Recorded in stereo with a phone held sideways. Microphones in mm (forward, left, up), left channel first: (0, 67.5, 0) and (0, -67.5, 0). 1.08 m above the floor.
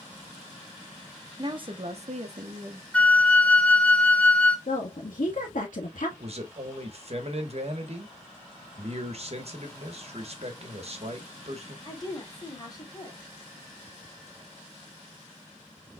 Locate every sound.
1.4 s a woman speaking: 30° right (ahead or behind), 1.1 m; by 2.8 s 40° right (ahead or behind), 1.1 m
2.9 s a flute: 10° left (ahead or behind), 0.6 m
4.7 s a woman speaking: 70° left (ahead or behind), 1.4 m
6.2 s a man speaking: 50° right (ahead or behind), 1.2 m
11.8 s a woman speaking: 30° left (ahead or behind), 2.5 m